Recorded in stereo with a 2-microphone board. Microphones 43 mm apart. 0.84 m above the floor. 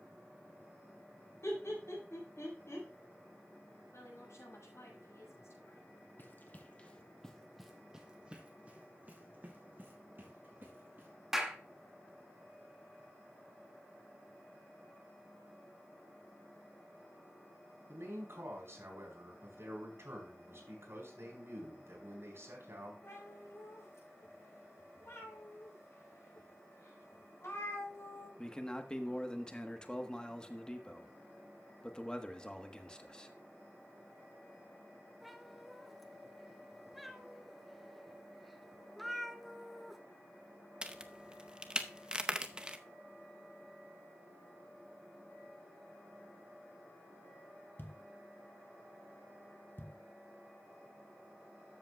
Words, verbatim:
Well, he won't show much fight if he is Mister The main cause, however, of their return was because they knew that when they set out we cannot be more than ten or twelve miles from the depot, but the weather is all against us.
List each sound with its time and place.
1.4 s laughter: 75° left (ahead or behind), 6 m
3.9 s a woman speaking: 85° left, 6 m
6.2 s running footsteps: 50° left (ahead or behind), 1.5 m; by 11.1 s 50° right (ahead or behind), 4 m
11.3 s a clap: 10° right (ahead or behind), 1.2 m
17.9 s a man speaking: 60° right (ahead or behind), 5 m
23.0 s a cat meowing: 80° left, 6 m
28.4 s a man speaking: 15° left (ahead or behind), 1.0 m
35.2 s a cat meowing: centre (ahead or behind), 0.9 m
40.8 s a crack: 20° right (ahead or behind), 0.7 m
47.8 s a thud: 45° left (ahead or behind), 1.2 m